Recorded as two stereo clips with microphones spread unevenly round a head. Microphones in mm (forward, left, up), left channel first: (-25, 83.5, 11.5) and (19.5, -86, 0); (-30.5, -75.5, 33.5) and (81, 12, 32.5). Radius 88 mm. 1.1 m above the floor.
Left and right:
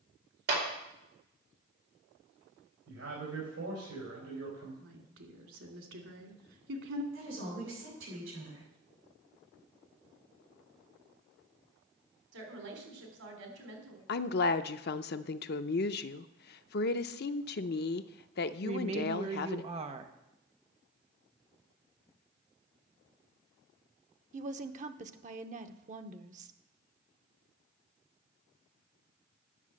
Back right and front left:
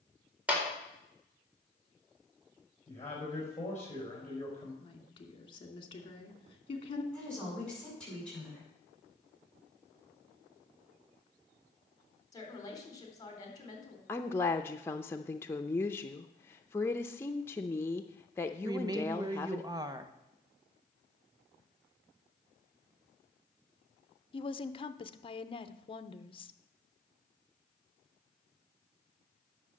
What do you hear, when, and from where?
0.5 s a clap: 45° right, 4.5 m
2.9 s a man speaking: 70° right, 4.5 m
4.8 s a woman speaking: 85° right, 2.5 m
7.1 s a woman speaking: 60° right, 8 m
12.3 s a woman speaking: 80° right, 3.5 m
14.1 s a woman speaking: 140° left, 0.5 m
18.6 s a woman speaking: 25° right, 1.0 m
24.3 s a woman speaking: 100° right, 0.8 m